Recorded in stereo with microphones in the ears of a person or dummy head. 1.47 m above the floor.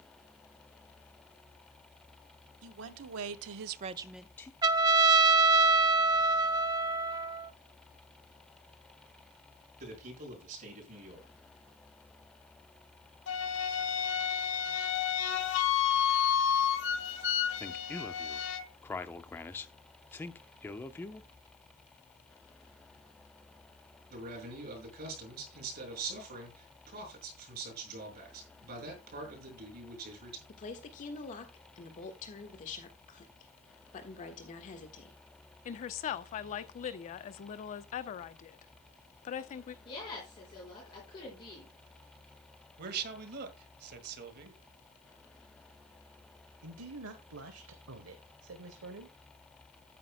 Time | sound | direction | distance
2.6 | a woman speaking | 75° right (ahead or behind) | 1.4 m
4.6 | a trumpet | 20° right (ahead or behind) | 0.5 m
9.8 | a man speaking | 45° right (ahead or behind) | 6 m
13.3 | a flute | 65° left (ahead or behind) | 1.7 m
17.6 | a man speaking | 15° left (ahead or behind) | 0.8 m
24.1 | a man speaking | 55° right (ahead or behind) | 6.5 m
30.5 | a woman speaking | 40° left (ahead or behind) | 1.5 m
35.6 | a woman speaking | 45° left (ahead or behind) | 0.8 m
39.9 | a woman speaking | 30° left (ahead or behind) | 5.5 m
42.8 | a man speaking | 55° right (ahead or behind) | 1.9 m
46.6 | a man speaking | 75° right (ahead or behind) | 1.1 m